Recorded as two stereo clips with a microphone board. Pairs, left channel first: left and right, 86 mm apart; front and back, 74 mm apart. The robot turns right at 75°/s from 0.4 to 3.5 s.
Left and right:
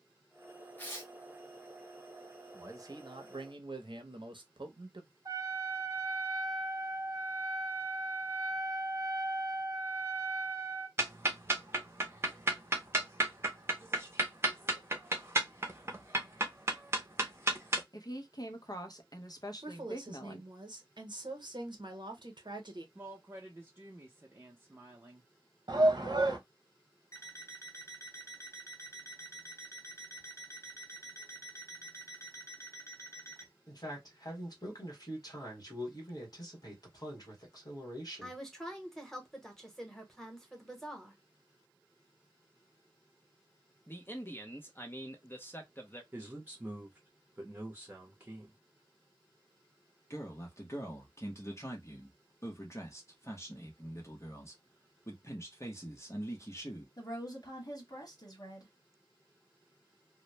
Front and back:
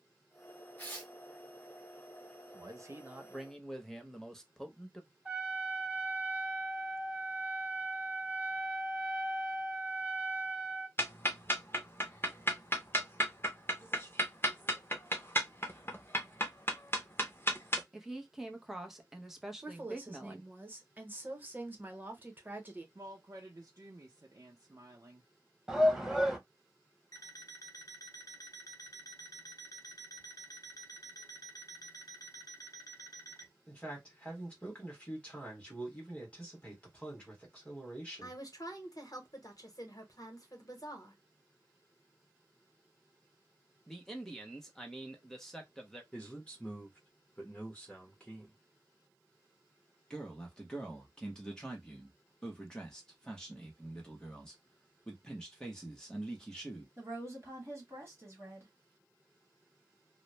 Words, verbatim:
Was he not bringing with him the most potent of... If he came across an especially big his melon... name was, and so sings my lofty tragedy. All credit is due me, said Anne, smiling. In fact, having spoken a few times, you will even anticipate the plunge with exhilaration. I was trying to help the Duchess in her plans for the bazaar. The Indians, I mean, the sect of their... His lips moved, but no sound came. Girl after girl came to the tribune, overdressed, fashion-aping little girls, with pinched faces and leaky shoes. The rose upon his breast is red.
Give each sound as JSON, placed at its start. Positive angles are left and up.
{"t": 0.8, "sound": "tearing paper", "azimuth_deg": 40, "distance_m": 0.8}
{"t": 2.5, "sound": "a man speaking", "azimuth_deg": -155, "distance_m": 0.6}
{"t": 5.2, "sound": "a trumpet", "azimuth_deg": -105, "distance_m": 0.6}
{"t": 11.0, "sound": "ticking", "azimuth_deg": -45, "distance_m": 0.6}
{"t": 17.9, "sound": "a woman speaking", "azimuth_deg": 95, "distance_m": 0.5}
{"t": 19.6, "sound": "a woman speaking", "azimuth_deg": -115, "distance_m": 0.8}
{"t": 22.9, "sound": "a woman speaking", "azimuth_deg": -145, "distance_m": 0.6}
{"t": 25.7, "sound": "a shout", "azimuth_deg": -100, "distance_m": 0.8}
{"t": 27.1, "sound": "an alarm clock", "azimuth_deg": 35, "distance_m": 0.8}
{"t": 33.7, "sound": "a man speaking", "azimuth_deg": 70, "distance_m": 1.3}
{"t": 38.2, "sound": "a woman speaking", "azimuth_deg": 5, "distance_m": 0.9}
{"t": 43.9, "sound": "a man speaking", "azimuth_deg": 80, "distance_m": 0.6}
{"t": 46.1, "sound": "a man speaking", "azimuth_deg": -55, "distance_m": 0.7}
{"t": 50.1, "sound": "a man speaking", "azimuth_deg": 75, "distance_m": 0.7}
{"t": 57.0, "sound": "a woman speaking", "azimuth_deg": 130, "distance_m": 1.1}